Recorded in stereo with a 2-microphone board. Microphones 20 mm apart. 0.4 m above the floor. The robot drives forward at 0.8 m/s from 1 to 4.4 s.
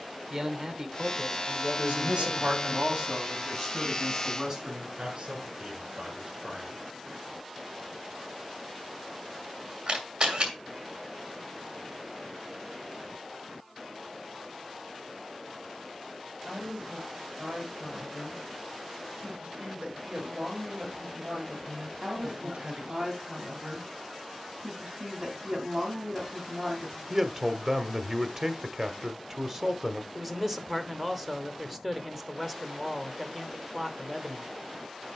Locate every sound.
0.3 s a man speaking: 30° right (ahead or behind), 1.2 m; by 2.8 s 20° right (ahead or behind), 1.9 m
1.8 s a man speaking: 60° right (ahead or behind), 2.5 m; by 4.9 s 40° right (ahead or behind), 3 m
5.0 s a man speaking: 45° right (ahead or behind), 5.5 m
9.9 s a camera shutter: 55° right (ahead or behind), 2.5 m
16.5 s a woman speaking: 75° right (ahead or behind), 6 m
22.0 s a woman speaking: 35° right (ahead or behind), 2.5 m
27.1 s a man speaking: 20° right (ahead or behind), 0.8 m
30.1 s a man speaking: 10° right (ahead or behind), 0.8 m